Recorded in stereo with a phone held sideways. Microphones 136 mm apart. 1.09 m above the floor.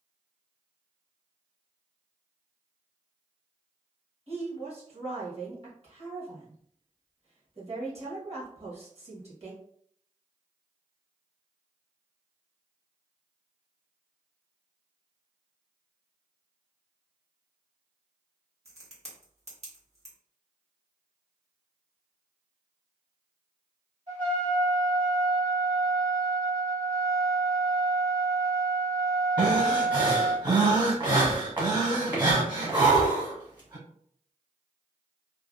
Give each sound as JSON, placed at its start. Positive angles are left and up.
{"t": 4.3, "sound": "a woman speaking", "side_deg": -50, "distance_m": 1.5}
{"t": 18.6, "sound": "a crack", "side_deg": -50, "distance_m": 1.2}
{"t": 24.1, "sound": "a trumpet", "side_deg": -55, "distance_m": 2.0}
{"t": 29.4, "sound": "breathing", "side_deg": -30, "distance_m": 1.4}